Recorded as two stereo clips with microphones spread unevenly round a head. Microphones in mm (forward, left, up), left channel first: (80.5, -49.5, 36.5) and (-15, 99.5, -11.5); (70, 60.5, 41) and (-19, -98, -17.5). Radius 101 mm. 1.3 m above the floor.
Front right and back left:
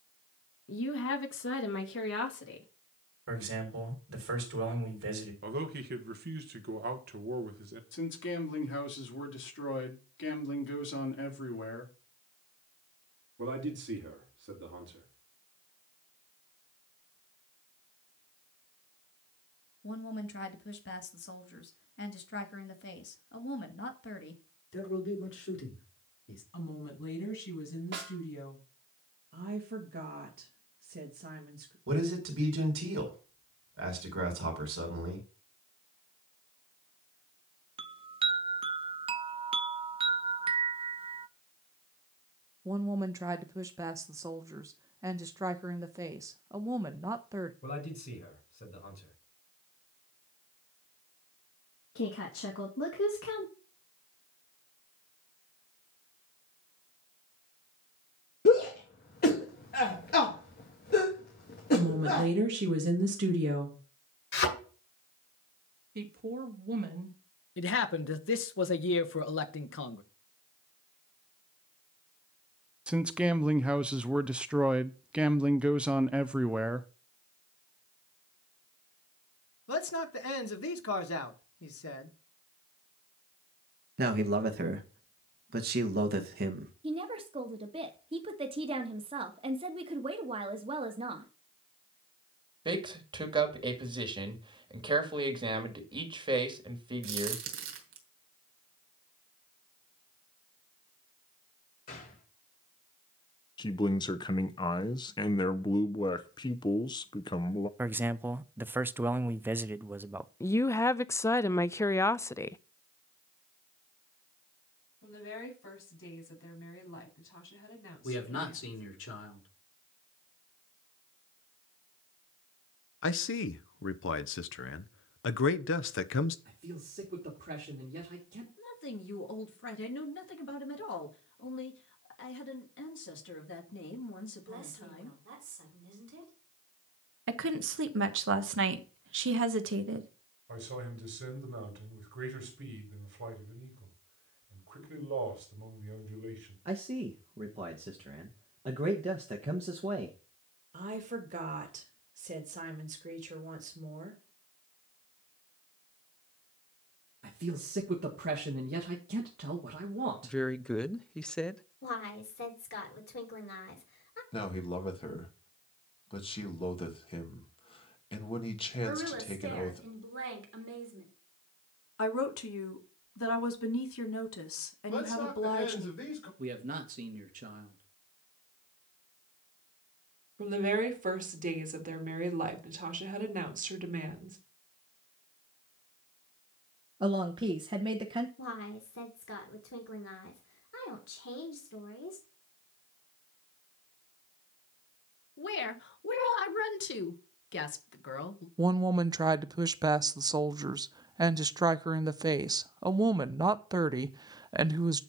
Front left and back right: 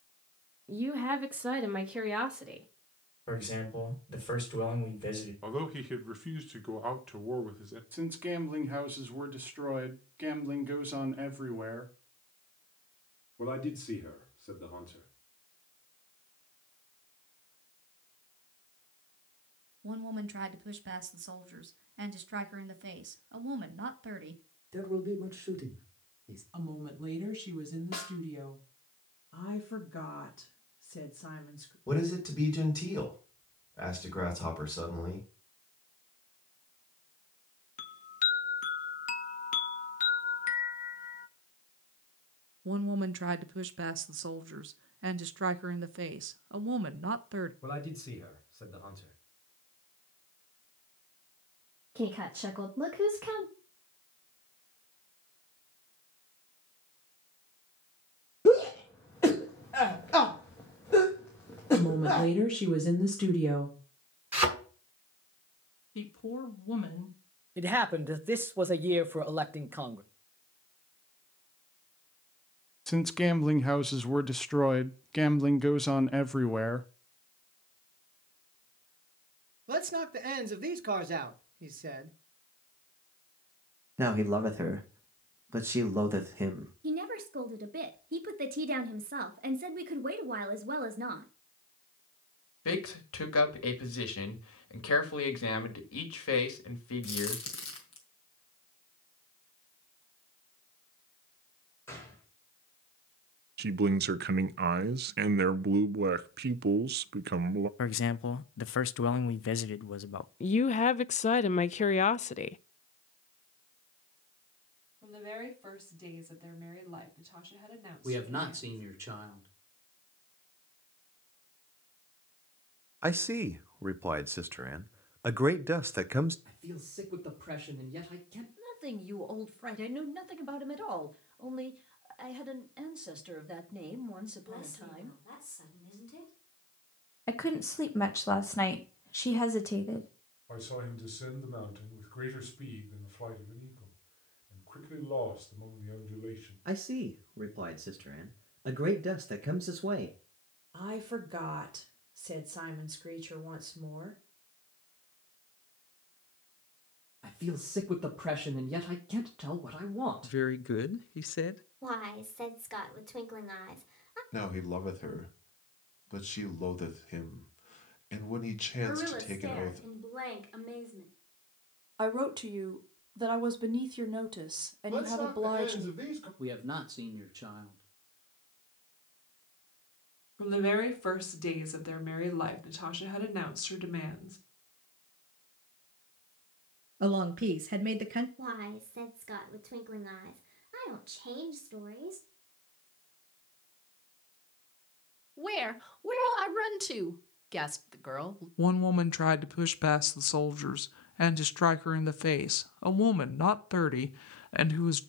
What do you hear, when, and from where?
0.7 s a woman speaking: 50° right, 1.6 m; by 2.7 s 35° right, 3 m
3.3 s a man speaking: 130° left, 4 m
5.4 s a man speaking: 155° left, 1.4 m
7.9 s a man speaking: 40° right, 3.5 m
13.4 s a man speaking: 115° left, 3.5 m
19.8 s a woman speaking: 95° right, 1.6 m
24.7 s a man speaking: 45° right, 3.5 m
26.5 s a woman speaking: 45° right, 6 m
27.9 s a snare drum: 105° left, 3 m
29.3 s a woman speaking: 95° left, 2 m
31.9 s a man speaking: 130° left, 4 m
37.8 s a chime: 55° left, 0.5 m
42.6 s a woman speaking: 160° right, 0.7 m
47.6 s a man speaking: 10° right, 6 m
52.0 s a woman speaking: 45° right, 2 m
58.5 s a shout: 20° right, 2 m
61.7 s a woman speaking: 150° left, 2.5 m
64.3 s a thud: 35° right, 6.5 m
66.0 s a woman speaking: 90° left, 2 m
67.6 s a man speaking: 45° right, 1.3 m
72.9 s a man speaking: 175° left, 0.5 m
79.7 s a man speaking: 80° right, 1.4 m
84.0 s a man speaking: 165° left, 1.4 m
86.8 s a woman speaking: 170° right, 1.3 m
92.7 s a man speaking: 60° left, 2.5 m
97.0 s a crack: 115° left, 2.5 m
101.9 s a gunshot: 15° right, 6 m
103.6 s a man speaking: 130° right, 0.5 m
107.8 s a man speaking: 60° left, 0.6 m
110.4 s a woman speaking: 15° left, 0.5 m
115.0 s a woman speaking: 45° right, 5.5 m
118.0 s a man speaking: 45° right, 3.5 m
123.0 s a man speaking: 60° right, 0.8 m
126.5 s a man speaking: 175° left, 2.0 m
128.6 s a woman speaking: 35° right, 3 m
134.5 s a woman speaking: 115° left, 4 m
137.3 s a woman speaking: 140° left, 1.2 m
140.5 s a man speaking: 115° left, 4 m
146.7 s a man speaking: 175° right, 1.0 m
150.7 s a woman speaking: 175° left, 2 m
157.2 s a man speaking: 160° left, 1.7 m
160.2 s a woman speaking: 35° left, 0.6 m
161.8 s a woman speaking: 30° right, 4 m
164.3 s a man speaking: 5° left, 2 m
168.8 s a woman speaking: 150° left, 3 m
172.0 s a woman speaking: 60° right, 2.0 m
174.9 s a man speaking: 45° right, 4.5 m
176.4 s a man speaking: 170° left, 1.5 m
180.4 s a woman speaking: 80° left, 2.5 m
187.0 s a woman speaking: 170° right, 0.8 m
188.4 s a woman speaking: 90° right, 1.4 m
195.4 s a woman speaking: 35° right, 1.4 m
198.6 s a woman speaking: 60° left, 0.6 m